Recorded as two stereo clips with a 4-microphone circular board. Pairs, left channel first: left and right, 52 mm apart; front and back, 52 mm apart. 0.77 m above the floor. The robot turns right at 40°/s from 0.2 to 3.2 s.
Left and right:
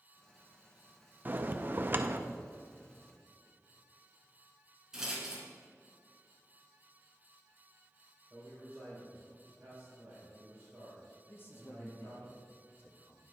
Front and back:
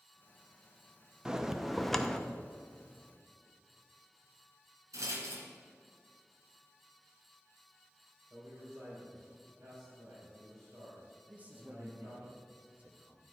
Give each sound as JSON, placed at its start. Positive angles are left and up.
{"t": 1.2, "sound": "a bell", "azimuth_deg": -115, "distance_m": 0.5}
{"t": 4.9, "sound": "a rattle", "azimuth_deg": -170, "distance_m": 1.6}
{"t": 8.3, "sound": "a man speaking", "azimuth_deg": -155, "distance_m": 2.5}
{"t": 11.3, "sound": "a man speaking", "azimuth_deg": 125, "distance_m": 0.8}